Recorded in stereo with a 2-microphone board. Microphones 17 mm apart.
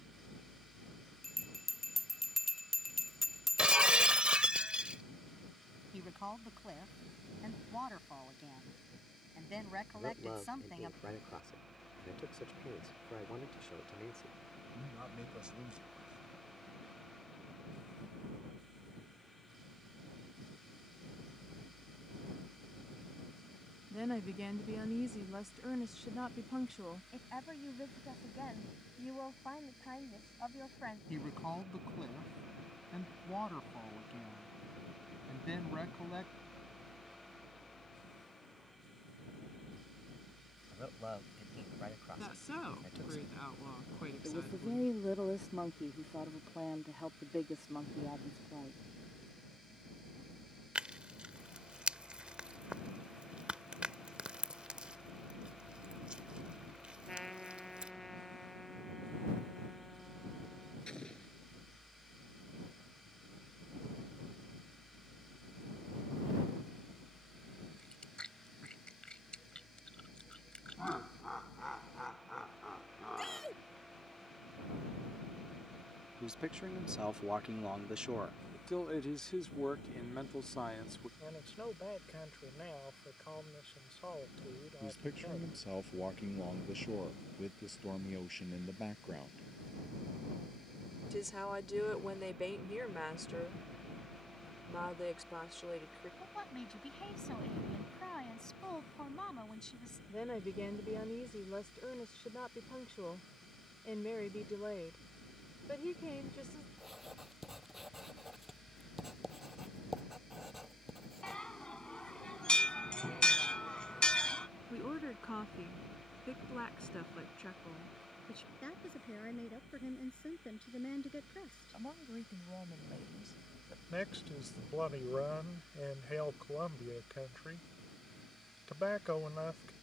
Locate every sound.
1.2 s a bell: 10° left (ahead or behind)
3.6 s breaking glass: 80° right
5.9 s a woman speaking: 20° right (ahead or behind)
9.9 s a man speaking: 50° left (ahead or behind)
14.7 s a man speaking: 80° right
23.9 s a woman speaking: 15° right (ahead or behind)
27.1 s a woman speaking: 50° left (ahead or behind)
31.1 s a woman speaking: 45° left (ahead or behind)
40.7 s a man speaking: 5° right (ahead or behind)
42.2 s a woman speaking: 10° left (ahead or behind)
44.2 s a woman speaking: centre (ahead or behind)
50.8 s tearing paper: 75° right (ahead or behind)
57.1 s a trumpet: 20° left (ahead or behind)
60.9 s an explosion: 50° left (ahead or behind)
67.8 s chewing: 60° left (ahead or behind)
70.8 s laughter: 10° left (ahead or behind)
73.2 s a shout: 10° left (ahead or behind)
76.2 s a man speaking: 45° right (ahead or behind)
78.7 s a man speaking: 25° left (ahead or behind)
81.2 s a man speaking: 40° left (ahead or behind)
84.8 s a man speaking: centre (ahead or behind)
91.1 s a woman speaking: 15° right (ahead or behind)
96.2 s a woman speaking: 45° left (ahead or behind)
100.1 s a woman speaking: 65° left (ahead or behind)
106.8 s writing: 25° right (ahead or behind)
111.2 s a bell: 50° left (ahead or behind)
114.7 s a woman speaking: 65° left (ahead or behind)
118.6 s a woman speaking: 85° left
121.7 s a woman speaking: 25° right (ahead or behind)
123.9 s a man speaking: 15° left (ahead or behind)